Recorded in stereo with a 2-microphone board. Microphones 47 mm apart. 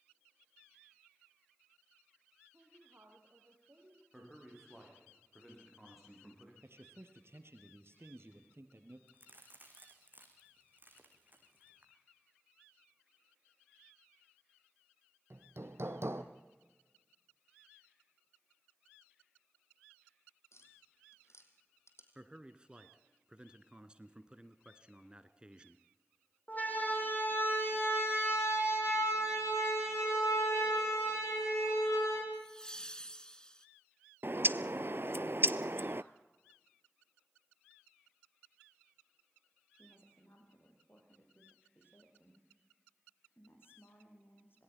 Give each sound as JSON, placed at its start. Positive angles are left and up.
{"t": 2.5, "sound": "a woman speaking", "side_deg": -55, "distance_m": 4.5}
{"t": 4.1, "sound": "a man speaking", "side_deg": 0, "distance_m": 9.0}
{"t": 6.6, "sound": "a man speaking", "side_deg": -65, "distance_m": 2.5}
{"t": 9.1, "sound": "a crack", "side_deg": -40, "distance_m": 4.0}
{"t": 15.3, "sound": "hammering", "side_deg": -70, "distance_m": 1.7}
{"t": 20.5, "sound": "tapping", "side_deg": 75, "distance_m": 3.0}
{"t": 22.1, "sound": "a man speaking", "side_deg": -20, "distance_m": 1.2}
{"t": 26.5, "sound": "a siren", "side_deg": 40, "distance_m": 4.0}
{"t": 32.3, "sound": "laughter", "side_deg": 15, "distance_m": 1.4}
{"t": 34.2, "sound": "a bird", "side_deg": -60, "distance_m": 0.6}
{"t": 39.8, "sound": "a woman speaking", "side_deg": 50, "distance_m": 7.0}